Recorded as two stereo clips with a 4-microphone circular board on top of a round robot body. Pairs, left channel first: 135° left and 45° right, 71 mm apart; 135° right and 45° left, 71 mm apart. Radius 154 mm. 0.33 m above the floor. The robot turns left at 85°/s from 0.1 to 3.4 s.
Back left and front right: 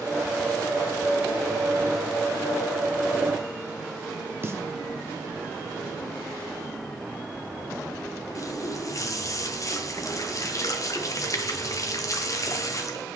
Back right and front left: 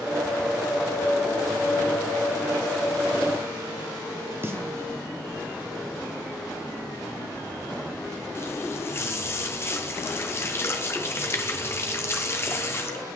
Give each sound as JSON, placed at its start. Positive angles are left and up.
{"t": 4.4, "sound": "a snare drum", "azimuth_deg": 0, "distance_m": 1.7}
{"t": 8.3, "sound": "a running tap", "azimuth_deg": 170, "distance_m": 1.6}